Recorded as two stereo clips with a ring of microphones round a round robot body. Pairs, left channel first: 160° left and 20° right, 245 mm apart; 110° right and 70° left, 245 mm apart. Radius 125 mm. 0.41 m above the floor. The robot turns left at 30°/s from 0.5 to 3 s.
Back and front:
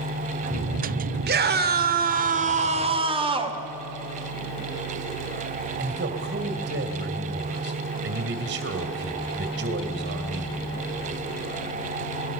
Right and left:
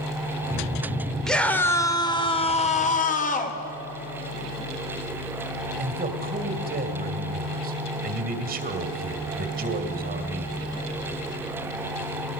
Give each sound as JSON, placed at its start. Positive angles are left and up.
{"t": 1.3, "sound": "a scream", "azimuth_deg": -25, "distance_m": 1.7}
{"t": 5.8, "sound": "a man speaking", "azimuth_deg": 15, "distance_m": 2.0}